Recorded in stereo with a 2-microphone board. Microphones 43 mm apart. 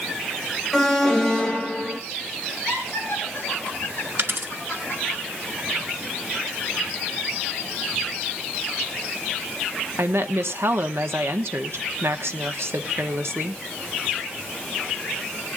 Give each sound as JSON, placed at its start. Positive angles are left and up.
{"t": 0.7, "sound": "an alarm", "side_deg": 10, "distance_m": 1.9}
{"t": 2.7, "sound": "laughter", "side_deg": 40, "distance_m": 4.0}
{"t": 4.2, "sound": "a dropped coin", "side_deg": -60, "distance_m": 1.4}
{"t": 10.0, "sound": "a woman speaking", "side_deg": -65, "distance_m": 0.9}